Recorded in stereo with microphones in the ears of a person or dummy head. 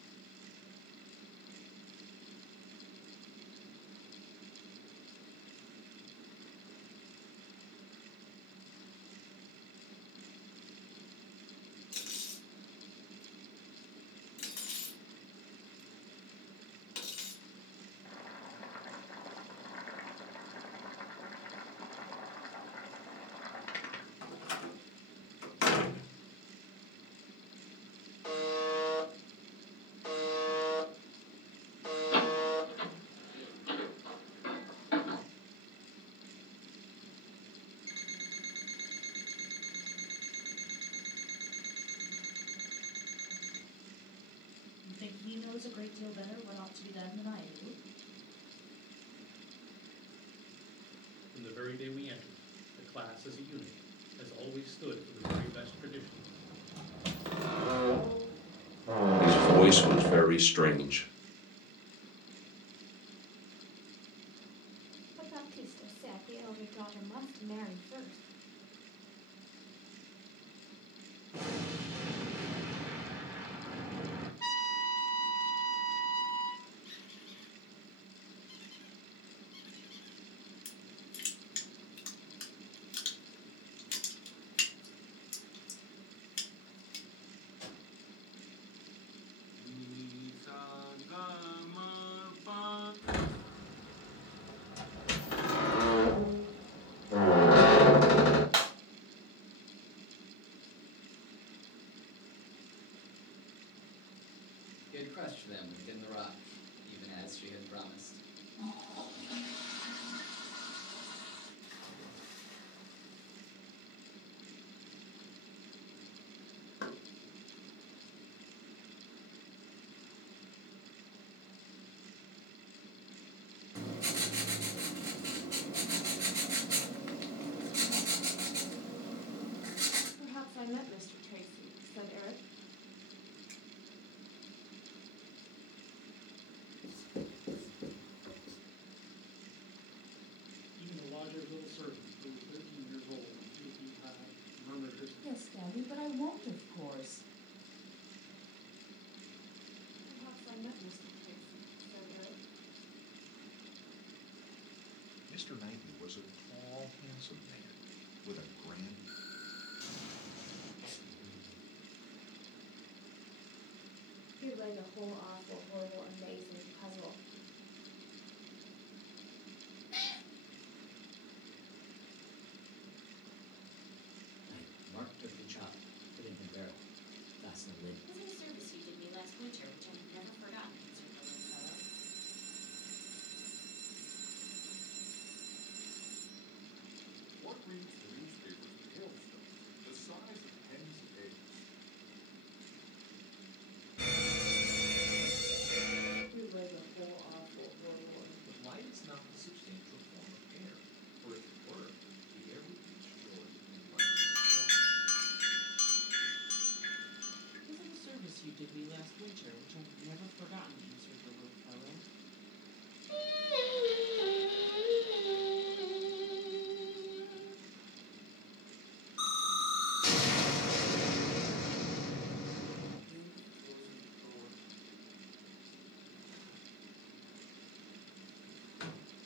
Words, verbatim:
He knows a great deal better what ought to be done than I do. From the very day we entered, the class as a unit has always stood for the very best traditions. His voice was very strange. But Baptista said the elder daughter must marry first. He had crushed them within the rock, even as she had promised. Perhaps I met Mister Tracy, said Eric. Little servant who was thirteen years old and two feet high, murmured her. Yes, Daddy, but I won't, of course. Perhaps I met Mister Tracy, said Eric. Mister Knightley was a tall, handsome man with a grand. He laid a whole awful, horrible, amazing puzzle. Mark took the chop, put it in the barrel, fasten the lid. It was a service you did me last winter, which I've never forgotten, answered the little fellow. What reads the newspapers and hailstones, the size of hens and eggs? You read the whole awful, horrible. But light is not the substantial form of air, for if it were, the air would be destroyed and light would service you did me last winter, which I've never forgotten, answered the little fellow.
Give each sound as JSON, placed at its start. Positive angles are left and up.
{"t": 11.9, "sound": "cutlery clinking", "side_deg": 65, "distance_m": 1.3}
{"t": 18.1, "sound": "boiling", "side_deg": 15, "distance_m": 0.6}
{"t": 24.2, "sound": "a door slam", "side_deg": 85, "distance_m": 0.8}
{"t": 28.2, "sound": "a buzzer", "side_deg": 15, "distance_m": 1.2}
{"t": 32.1, "sound": "a door slam", "side_deg": 70, "distance_m": 1.4}
{"t": 37.9, "sound": "an alarm clock", "side_deg": -25, "distance_m": 0.7}
{"t": 44.8, "sound": "a woman speaking", "side_deg": 70, "distance_m": 1.6}
{"t": 51.3, "sound": "a man speaking", "side_deg": 5, "distance_m": 0.6}
{"t": 55.2, "sound": "a door slam", "side_deg": -30, "distance_m": 0.6}
{"t": 59.2, "sound": "a man speaking", "side_deg": 55, "distance_m": 1.0}
{"t": 65.2, "sound": "a woman speaking", "side_deg": -5, "distance_m": 1.3}
{"t": 71.3, "sound": "an explosion", "side_deg": -10, "distance_m": 0.5}
{"t": 74.4, "sound": "a trumpet", "side_deg": 15, "distance_m": 1.8}
{"t": 76.8, "sound": "a squeak", "side_deg": 70, "distance_m": 2.0}
{"t": 80.7, "sound": "crushing", "side_deg": 50, "distance_m": 1.1}
{"t": 87.2, "sound": "a drawer", "side_deg": 75, "distance_m": 2.5}
{"t": 89.6, "sound": "singing", "side_deg": 80, "distance_m": 0.7}
{"t": 93.0, "sound": "a door slam", "side_deg": 85, "distance_m": 1.8}
{"t": 98.5, "sound": "breaking glass", "side_deg": -25, "distance_m": 0.8}
{"t": 104.9, "sound": "a man speaking", "side_deg": 45, "distance_m": 0.8}
{"t": 108.6, "sound": "a toilet flushing", "side_deg": 25, "distance_m": 1.2}
{"t": 111.6, "sound": "a splash", "side_deg": 65, "distance_m": 1.7}
{"t": 116.8, "sound": "knocking", "side_deg": 65, "distance_m": 0.8}
{"t": 123.8, "sound": "writing", "side_deg": -20, "distance_m": 0.7}
{"t": 130.2, "sound": "a woman speaking", "side_deg": 30, "distance_m": 1.0}
{"t": 133.5, "sound": "a finger snap", "side_deg": -5, "distance_m": 0.8}
{"t": 136.8, "sound": "writing", "side_deg": 45, "distance_m": 1.7}
{"t": 140.8, "sound": "a man speaking", "side_deg": 80, "distance_m": 1.0}
{"t": 145.2, "sound": "a woman speaking", "side_deg": 10, "distance_m": 0.7}
{"t": 150.1, "sound": "a woman speaking", "side_deg": 45, "distance_m": 1.8}
{"t": 155.3, "sound": "a man speaking", "side_deg": 30, "distance_m": 0.6}
{"t": 159.1, "sound": "an explosion", "side_deg": 35, "distance_m": 1.1}
{"t": 160.8, "sound": "breathing", "side_deg": 30, "distance_m": 0.6}
{"t": 164.4, "sound": "a woman speaking", "side_deg": 60, "distance_m": 1.2}
{"t": 169.9, "sound": "a cat meowing", "side_deg": 50, "distance_m": 1.1}
{"t": 174.5, "sound": "a man speaking", "side_deg": 40, "distance_m": 1.5}
{"t": 178.1, "sound": "a woman speaking", "side_deg": 65, "distance_m": 1.6}
{"t": 181.2, "sound": "a bell", "side_deg": -55, "distance_m": 0.6}
{"t": 187.4, "sound": "a man speaking", "side_deg": 85, "distance_m": 1.2}
{"t": 194.0, "sound": "a fire alarm", "side_deg": 55, "distance_m": 1.6}
{"t": 196.3, "sound": "a woman speaking", "side_deg": 55, "distance_m": 2.5}
{"t": 198.5, "sound": "a man speaking", "side_deg": -25, "distance_m": 0.9}
{"t": 204.0, "sound": "a doorbell", "side_deg": 35, "distance_m": 1.1}
{"t": 207.7, "sound": "a woman speaking", "side_deg": -25, "distance_m": 1.1}
{"t": 213.1, "sound": "singing", "side_deg": 50, "distance_m": 1.2}
{"t": 219.2, "sound": "an explosion", "side_deg": 50, "distance_m": 1.1}
{"t": 223.1, "sound": "a drawer", "side_deg": 85, "distance_m": 1.0}